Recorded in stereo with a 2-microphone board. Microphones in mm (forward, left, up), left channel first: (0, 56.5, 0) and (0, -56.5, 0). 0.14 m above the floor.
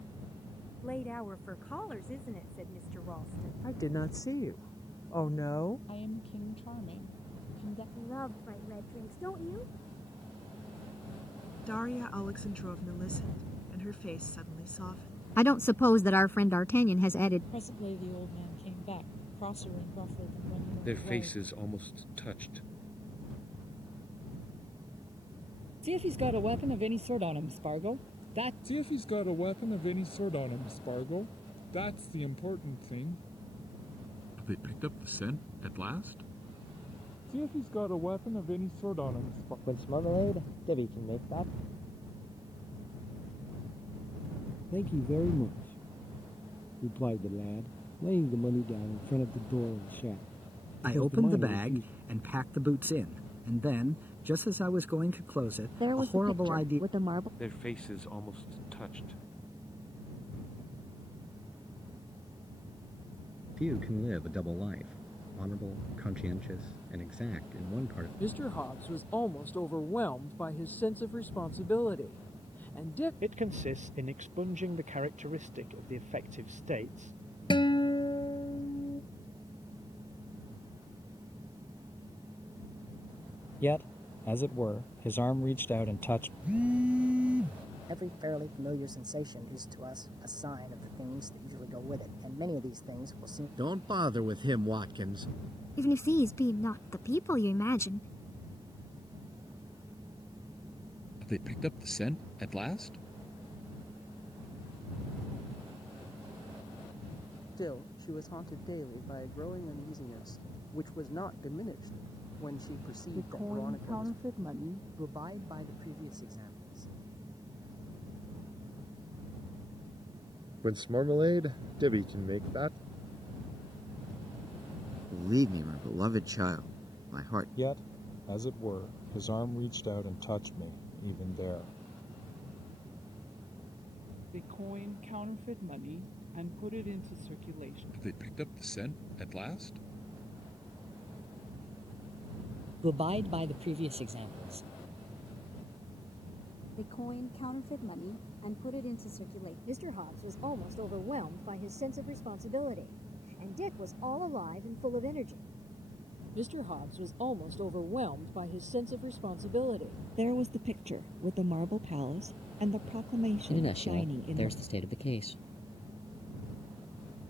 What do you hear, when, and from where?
0.8 s a woman speaking: 10° left (ahead or behind); by 3.5 s centre (ahead or behind)
3.6 s a woman speaking: 30° left (ahead or behind)
5.9 s a woman speaking: 55° left (ahead or behind)
8.0 s a woman speaking: 20° left (ahead or behind)
11.6 s a woman speaking: 10° left (ahead or behind)
15.4 s a woman speaking: 20° left (ahead or behind)
17.5 s a woman speaking: 60° left (ahead or behind)
20.9 s a man speaking: 10° left (ahead or behind)
25.8 s a man speaking: 60° right (ahead or behind)
28.6 s a man speaking: 55° left (ahead or behind)
34.4 s a man speaking: 15° right (ahead or behind)
37.3 s a man speaking: 5° left (ahead or behind)
39.7 s a man speaking: 45° left (ahead or behind)
44.7 s a man speaking: 15° left (ahead or behind)
50.8 s a man speaking: 15° right (ahead or behind)
55.8 s a woman speaking: 40° right (ahead or behind)
57.4 s a man speaking: 10° left (ahead or behind)
63.6 s a man speaking: 10° right (ahead or behind)
68.2 s a woman speaking: 15° left (ahead or behind)
73.2 s a man speaking: 85° right
77.5 s a guitar: 45° left (ahead or behind)
83.6 s a man speaking: 15° left (ahead or behind)
86.4 s a phone buzzing: 10° right (ahead or behind)
87.9 s a man speaking: 35° right (ahead or behind)
93.6 s a man speaking: 40° right (ahead or behind)
95.8 s a woman speaking: 25° left (ahead or behind)
101.2 s a man speaking: 5° left (ahead or behind)
107.6 s a woman speaking: 35° left (ahead or behind)
113.2 s a woman speaking: 20° right (ahead or behind)
115.0 s a man speaking: 35° right (ahead or behind)
120.6 s a man speaking: 40° right (ahead or behind)
125.1 s a man speaking: 30° right (ahead or behind)
127.6 s a man speaking: 30° left (ahead or behind)
134.3 s a woman speaking: 80° right
137.9 s a man speaking: 5° left (ahead or behind)
142.8 s a man speaking: 60° right (ahead or behind)
146.8 s a woman speaking: 55° left (ahead or behind)
149.7 s a woman speaking: 65° right (ahead or behind)
156.3 s a woman speaking: 75° right (ahead or behind)
160.2 s a woman speaking: 65° right (ahead or behind)
163.5 s a man speaking: 55° left (ahead or behind)